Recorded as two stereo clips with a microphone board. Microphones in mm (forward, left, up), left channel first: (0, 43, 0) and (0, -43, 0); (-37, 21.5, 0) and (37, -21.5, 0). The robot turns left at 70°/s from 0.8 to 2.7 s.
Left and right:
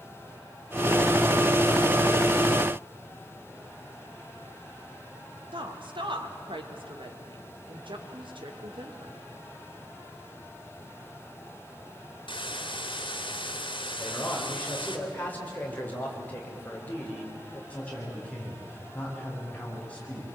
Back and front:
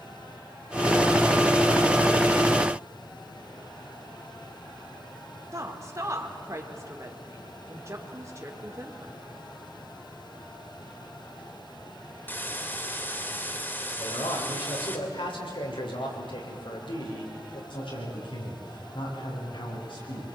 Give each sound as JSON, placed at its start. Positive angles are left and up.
{"t": 5.5, "sound": "a woman speaking", "azimuth_deg": -85, "distance_m": 3.5}
{"t": 12.3, "sound": "a hiss", "azimuth_deg": 85, "distance_m": 2.5}
{"t": 14.0, "sound": "a man speaking", "azimuth_deg": 160, "distance_m": 7.0}
{"t": 17.7, "sound": "a man speaking", "azimuth_deg": 165, "distance_m": 9.5}